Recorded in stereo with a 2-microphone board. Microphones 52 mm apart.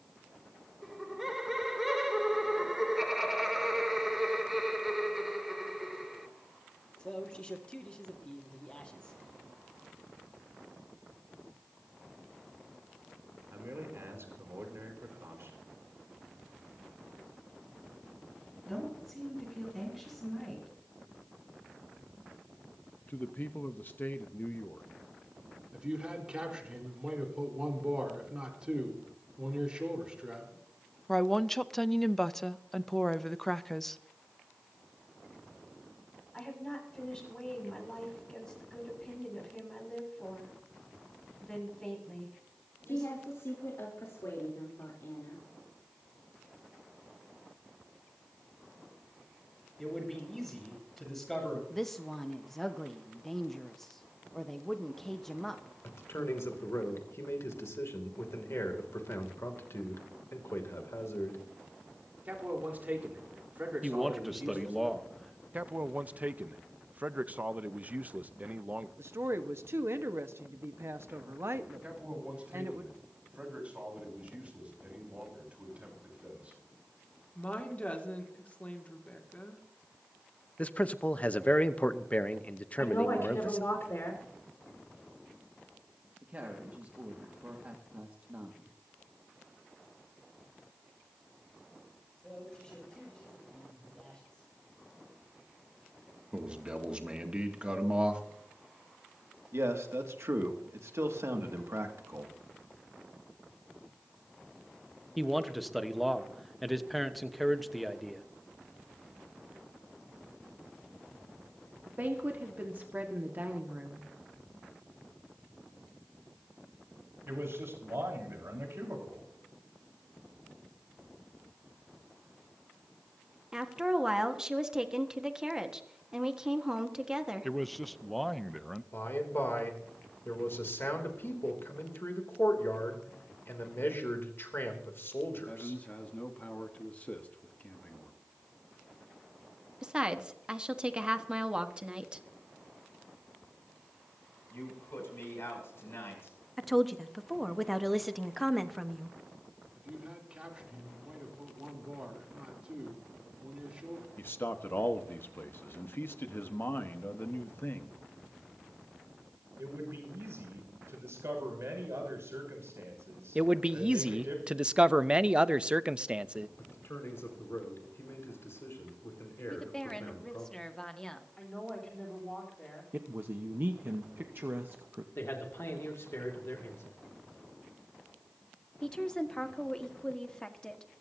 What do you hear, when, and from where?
0.8 s laughter: 5° right (ahead or behind), 3 m
7.0 s a man speaking: 20° left (ahead or behind), 1.9 m
13.5 s a man speaking: 60° right (ahead or behind), 4.5 m
18.6 s a woman speaking: 5° right (ahead or behind), 9 m
23.1 s a man speaking: 40° left (ahead or behind), 0.7 m
25.7 s a man speaking: 20° right (ahead or behind), 4 m
31.1 s a woman speaking: 5° left (ahead or behind), 0.6 m
36.3 s a woman speaking: 15° left (ahead or behind), 6.5 m
42.9 s a woman speaking: 75° left (ahead or behind), 3.5 m
49.8 s a man speaking: 5° left (ahead or behind), 9 m
51.7 s a woman speaking: 5° left (ahead or behind), 1.0 m
55.8 s a man speaking: 70° left (ahead or behind), 3 m
62.2 s a man speaking: 40° right (ahead or behind), 4 m
63.8 s a man speaking: centre (ahead or behind), 1.4 m
65.5 s a man speaking: 35° right (ahead or behind), 0.6 m
69.0 s a woman speaking: 60° right (ahead or behind), 1.3 m
71.8 s a man speaking: 25° right (ahead or behind), 5 m
77.3 s a woman speaking: 30° left (ahead or behind), 2 m
80.6 s a man speaking: 30° left (ahead or behind), 0.8 m
82.8 s a woman speaking: 55° left (ahead or behind), 5.5 m
86.2 s a woman speaking: 35° right (ahead or behind), 1.8 m
92.2 s a man speaking: 15° left (ahead or behind), 9 m
96.3 s a man speaking: 25° right (ahead or behind), 2.5 m
99.5 s a man speaking: 70° right (ahead or behind), 2 m
105.2 s a man speaking: centre (ahead or behind), 1.1 m
111.9 s a woman speaking: 40° right (ahead or behind), 1.7 m
117.3 s a man speaking: 65° right (ahead or behind), 5 m
123.5 s a woman speaking: 15° right (ahead or behind), 1.5 m
127.4 s a man speaking: centre (ahead or behind), 0.6 m
128.9 s a man speaking: 55° left (ahead or behind), 3 m
135.5 s a man speaking: 30° left (ahead or behind), 1.4 m
139.8 s a woman speaking: 20° right (ahead or behind), 1.4 m
144.5 s a man speaking: 55° left (ahead or behind), 8.5 m
146.6 s a woman speaking: centre (ahead or behind), 1.2 m
149.8 s a man speaking: 25° right (ahead or behind), 3 m
154.2 s a man speaking: 50° left (ahead or behind), 1.3 m
159.6 s a man speaking: 65° right (ahead or behind), 6.5 m
163.3 s a man speaking: 20° right (ahead or behind), 0.6 m
166.6 s a man speaking: 65° left (ahead or behind), 5 m
169.5 s a woman speaking: 15° left (ahead or behind), 1.8 m
171.4 s a woman speaking: 15° left (ahead or behind), 9 m
172.9 s a man speaking: 50° right (ahead or behind), 1.0 m
175.2 s a man speaking: 60° left (ahead or behind), 2.5 m
178.8 s a woman speaking: 15° left (ahead or behind), 1.7 m